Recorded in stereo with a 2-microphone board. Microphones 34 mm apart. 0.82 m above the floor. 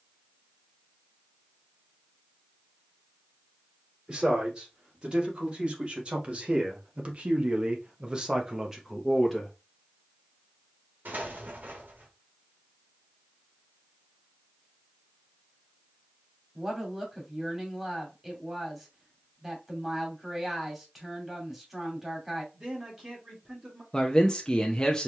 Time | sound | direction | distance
4.1 | a man speaking | 35° right (ahead or behind) | 3 m
11.1 | an explosion | 70° right (ahead or behind) | 1.5 m
16.6 | a woman speaking | 10° right (ahead or behind) | 2 m
22.5 | a man speaking | 30° right (ahead or behind) | 2 m
23.9 | a man speaking | 25° left (ahead or behind) | 0.7 m